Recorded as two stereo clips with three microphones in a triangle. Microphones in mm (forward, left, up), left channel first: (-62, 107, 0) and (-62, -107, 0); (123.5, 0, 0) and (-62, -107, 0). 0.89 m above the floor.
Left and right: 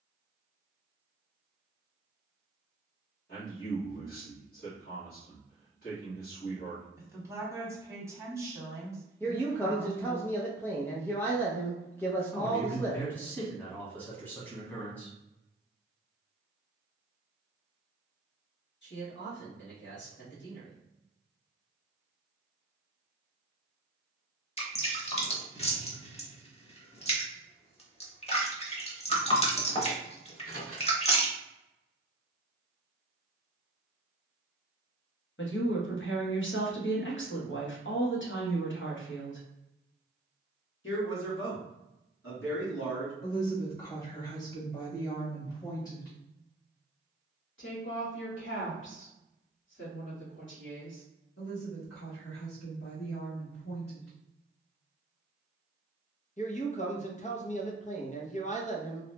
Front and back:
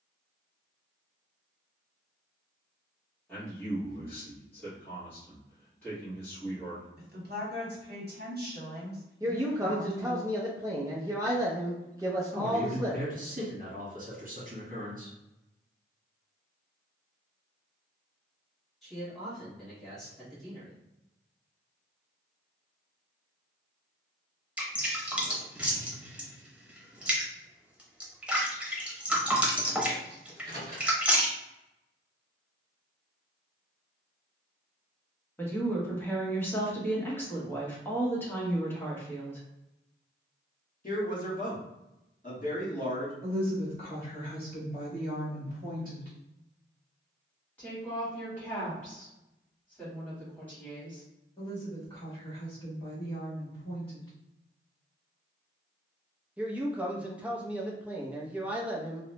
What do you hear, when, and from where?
3.3 s a man speaking: 110° left, 1.3 m
7.0 s a woman speaking: 165° right, 1.2 m
9.2 s a man speaking: 160° left, 0.5 m
12.3 s a man speaking: 170° left, 1.2 m
18.8 s a man speaking: 120° left, 1.3 m
24.6 s dripping: 130° left, 0.7 m
30.3 s a microwave: 85° left, 1.9 m
35.4 s a woman speaking: 110° left, 0.9 m
40.8 s a man speaking: 80° left, 1.6 m
43.2 s a woman speaking: 140° left, 1.3 m
47.6 s a woman speaking: 110° left, 1.8 m
51.4 s a woman speaking: 95° left, 1.3 m
56.4 s a man speaking: 130° left, 0.6 m